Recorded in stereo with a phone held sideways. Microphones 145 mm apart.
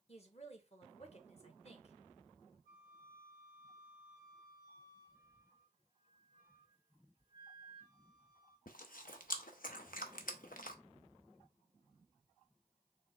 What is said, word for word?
He is really full of wickedness, I think.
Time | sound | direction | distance
0.1 | a woman speaking | 45° left (ahead or behind) | 1.1 m
2.6 | a flute | 80° left | 3 m
8.7 | chewing | 75° left (ahead or behind) | 0.6 m